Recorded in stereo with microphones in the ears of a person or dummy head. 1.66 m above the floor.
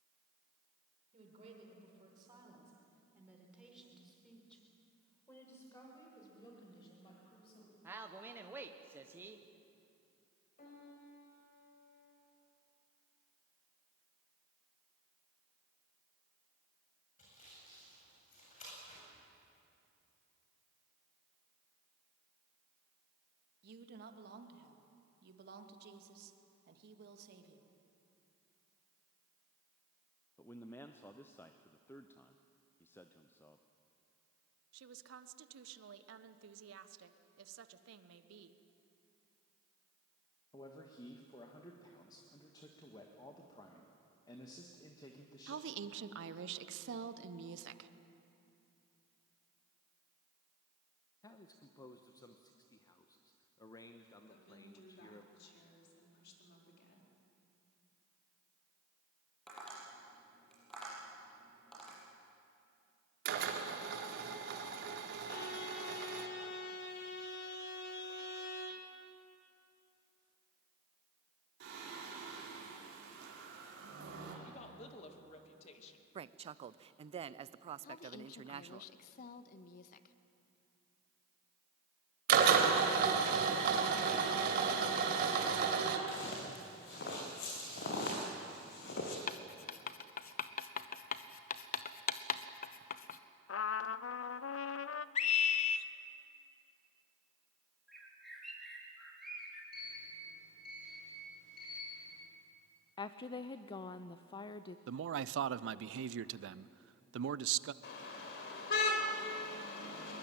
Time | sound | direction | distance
1.1 | a woman speaking | 40° right (ahead or behind) | 5 m
7.8 | a man speaking | 15° right (ahead or behind) | 1.2 m
10.6 | a piano | 50° left (ahead or behind) | 5.5 m
17.2 | sawing | 50° left (ahead or behind) | 8 m
23.6 | a woman speaking | 55° right (ahead or behind) | 2 m
30.4 | a man speaking | 15° left (ahead or behind) | 0.8 m
34.7 | a woman speaking | 80° right | 1.2 m
40.5 | a man speaking | 25° left (ahead or behind) | 1.7 m
45.5 | a woman speaking | 75° right (ahead or behind) | 1.2 m
51.2 | a man speaking | 25° left (ahead or behind) | 0.9 m
54.3 | a woman speaking | 65° left (ahead or behind) | 4.5 m
59.5 | tapping | 5° left (ahead or behind) | 7 m
63.2 | a drill | 55° right (ahead or behind) | 1.8 m
65.3 | a violin | 65° left (ahead or behind) | 1.7 m
71.6 | singing | 65° right (ahead or behind) | 5 m
74.5 | a woman speaking | 40° left (ahead or behind) | 2.5 m
76.2 | a woman speaking | 35° right (ahead or behind) | 0.6 m
77.8 | a woman speaking | 50° left (ahead or behind) | 1.2 m
82.3 | a drill | 55° right (ahead or behind) | 2.5 m
86.1 | footsteps | 65° left (ahead or behind) | 6.5 m
89.3 | writing | 50° left (ahead or behind) | 0.8 m
93.5 | a trumpet | 80° left | 0.5 m
95.2 | a scream | 40° left (ahead or behind) | 1.1 m
97.9 | a bird | centre (ahead or behind) | 4 m
99.7 | a sliding door | 65° left (ahead or behind) | 8 m
103.0 | a woman speaking | 30° left (ahead or behind) | 0.6 m
104.9 | a man speaking | 80° right | 0.6 m
107.8 | a car horn | 65° left (ahead or behind) | 3 m